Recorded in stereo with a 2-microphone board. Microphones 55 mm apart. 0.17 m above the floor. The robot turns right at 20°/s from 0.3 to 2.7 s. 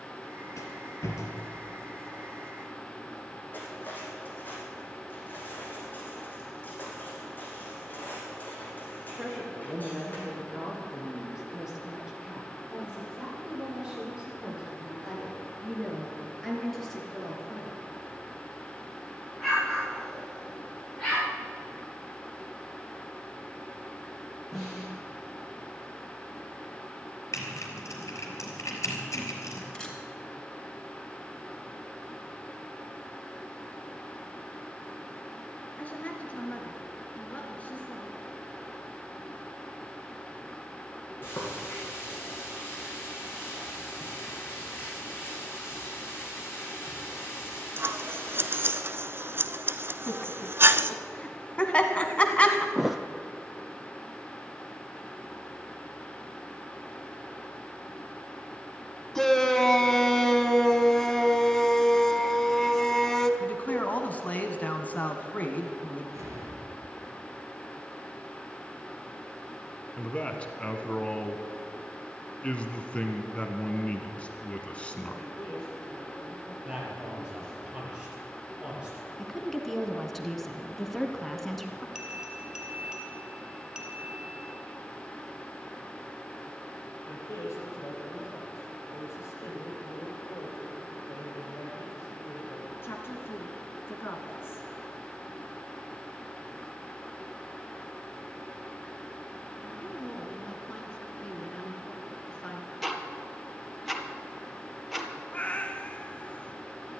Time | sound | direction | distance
0.6 | a rattle | 70° left (ahead or behind) | 2.5 m
3.5 | cutlery clinking | 35° left (ahead or behind) | 4 m
9.2 | a woman speaking | 10° right (ahead or behind) | 3.5 m
12.7 | a woman speaking | 15° right (ahead or behind) | 5 m
15.0 | a woman speaking | 5° left (ahead or behind) | 4 m
19.4 | an explosion | 10° left (ahead or behind) | 8 m
24.5 | a snare drum | 5° left (ahead or behind) | 8 m
27.3 | typing on a keyboard | 70° left (ahead or behind) | 3.5 m
29.7 | a camera shutter | 15° left (ahead or behind) | 2.5 m
35.8 | a woman speaking | 30° left (ahead or behind) | 2.5 m
41.2 | frying | 45° left (ahead or behind) | 6 m
47.8 | scissors | 45° right (ahead or behind) | 0.6 m
50.1 | laughter | 25° left (ahead or behind) | 1.1 m
52.8 | a thud | centre (ahead or behind) | 1.0 m
59.1 | a shout | 5° left (ahead or behind) | 1.3 m
63.4 | a man speaking | 30° left (ahead or behind) | 1.4 m
66.1 | an explosion | 60° right (ahead or behind) | 3 m
70.0 | a man speaking | 20° left (ahead or behind) | 1.6 m
75.1 | a man speaking | 15° left (ahead or behind) | 7 m
76.7 | a man speaking | 15° right (ahead or behind) | 5 m
79.2 | a woman speaking | centre (ahead or behind) | 1.6 m
82.0 | a bell | 15° right (ahead or behind) | 2.5 m
87.1 | a man speaking | 60° left (ahead or behind) | 6 m
92.8 | a woman speaking | 45° left (ahead or behind) | 2.5 m
99.6 | a woman speaking | 15° left (ahead or behind) | 2 m
102.8 | ticking | centre (ahead or behind) | 1.5 m
105.3 | a cat meowing | 25° left (ahead or behind) | 0.9 m